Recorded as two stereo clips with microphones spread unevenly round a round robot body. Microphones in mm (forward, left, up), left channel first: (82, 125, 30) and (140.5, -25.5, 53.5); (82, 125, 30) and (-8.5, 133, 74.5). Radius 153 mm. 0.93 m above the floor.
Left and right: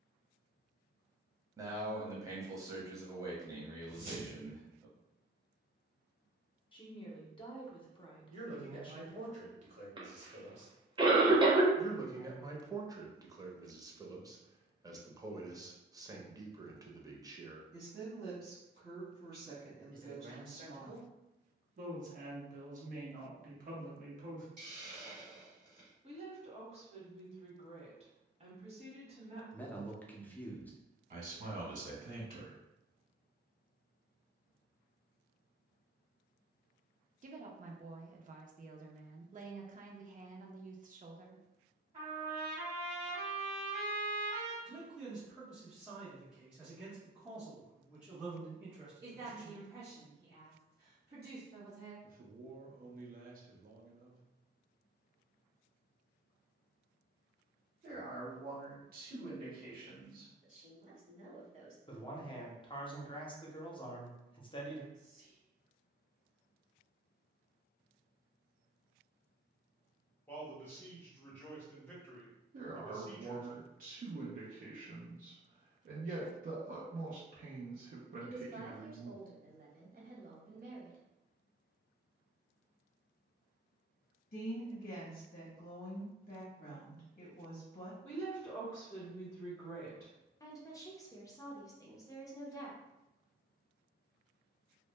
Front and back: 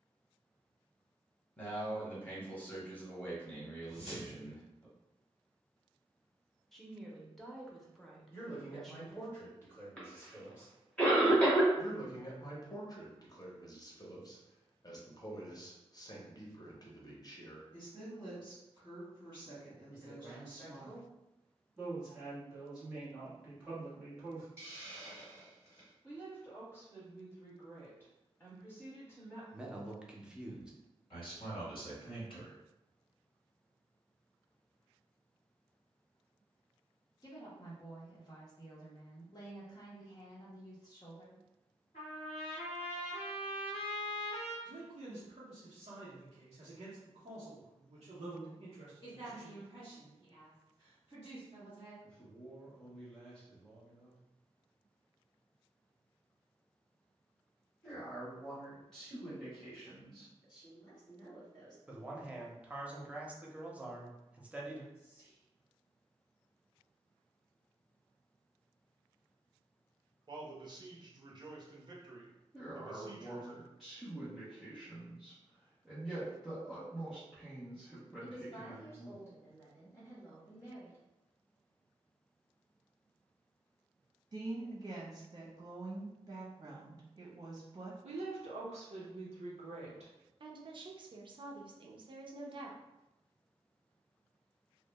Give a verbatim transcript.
Now, in the painful surges of awakening realization. She nearly died with fright. You're looking at my portrait, declared Missus Phillips. You're looking at my portrait, declared Missus Phillips, as the poetess sank deeper into the big chair. His thin lips curved for a second and Is began to respond. Those handbills may not be publicly posted. We left Oxford with regret and proceeded to map... Meta looked confused. I smiled as I thanked her. Give it up, my boy, advised the elder man, laying a kindly hand on the youth's shoulder. To make clear this purposive side of the case as against the causal one, which alone can interest you... Is that the impression, he asked? Produced by what I have... If the war only lasted long enough... There are one or two indications. But she must know of those. With one hand, Tarzan grasped the girl's arm and steadied her. See. While the besieged rejoiced in victory, there the are one or two indications, and yet the utmost pains have been taken. He was five years older than Levin and had long been married. Seen against that glowing background, it was but... We left Oxford with regret. And that Shakespeare saw these things, there is no doubt.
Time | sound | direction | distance
1.6 | a man speaking | 5° left | 1.1 m
3.9 | a whoosh | 45° right | 1.2 m
6.7 | a woman speaking | 60° left | 0.7 m
8.3 | a man speaking | 30° right | 1.2 m
10.0 | a cough | 10° right | 1.0 m
11.8 | a man speaking | 5° left | 0.8 m
17.7 | a woman speaking | 110° right | 1.3 m
19.9 | a man speaking | 35° right | 1.0 m
21.8 | a woman speaking | 75° right | 0.9 m
24.6 | a hiss | 105° right | 1.3 m
26.0 | a woman speaking | 20° right | 1.2 m
29.5 | a man speaking | 55° left | 0.6 m
31.1 | a man speaking | 30° right | 1.2 m
37.2 | a woman speaking | 25° right | 0.6 m
41.9 | a trumpet | 75° right | 1.0 m
44.6 | a man speaking | 155° right | 0.6 m
49.0 | a woman speaking | 105° right | 1.3 m
52.0 | a man speaking | 55° right | 0.6 m
57.8 | a man speaking | 60° right | 1.2 m
60.4 | a woman speaking | 25° right | 1.1 m
61.9 | a man speaking | 75° left | 0.8 m
64.9 | whispering | 30° right | 1.4 m
70.3 | a man speaking | 135° left | 0.8 m
72.5 | a man speaking | 60° right | 0.5 m
78.2 | a woman speaking | 40° right | 1.2 m
84.3 | a woman speaking | 120° left | 0.7 m
88.0 | a woman speaking | straight behind | 0.6 m
90.4 | a woman speaking | 130° left | 0.5 m